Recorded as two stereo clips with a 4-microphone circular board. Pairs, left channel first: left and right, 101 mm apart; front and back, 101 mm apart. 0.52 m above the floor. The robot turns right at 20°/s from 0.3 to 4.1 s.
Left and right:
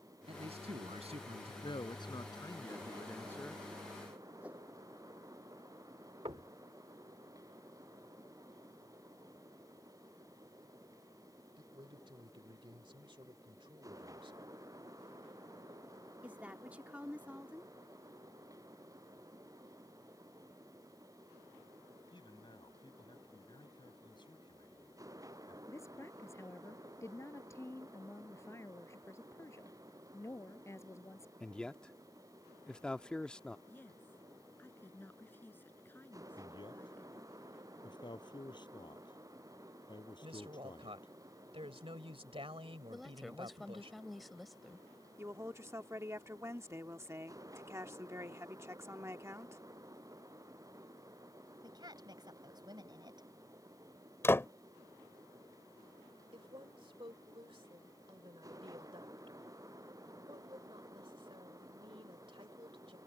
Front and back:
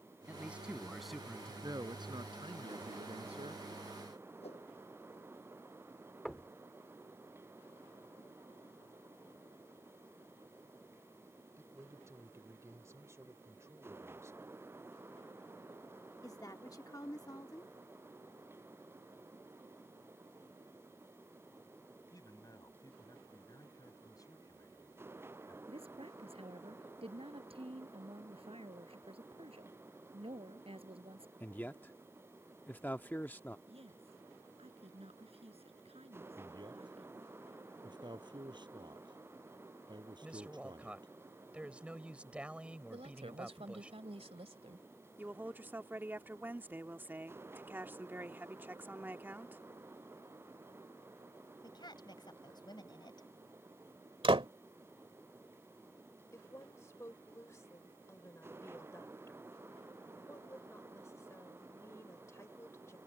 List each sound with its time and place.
0.3 s a man speaking: 105° right; by 1.5 s 80° right
1.6 s a man speaking: 125° left; by 3.6 s 165° left
4.4 s a whoosh: 10° right
6.2 s knocking: 90° right
11.6 s a man speaking: 120° right
16.2 s a woman speaking: 20° right
22.1 s a man speaking: 50° left
25.7 s a woman speaking: 155° left
31.4 s a man speaking: 30° left
33.7 s a woman speaking: 160° left
36.4 s a man speaking: 135° left
40.2 s a woman speaking: 105° right
42.9 s a woman speaking: straight behind
45.2 s a woman speaking: 130° right
51.6 s a woman speaking: 45° right
54.2 s a door slam: 155° left
56.3 s a woman speaking: 60° right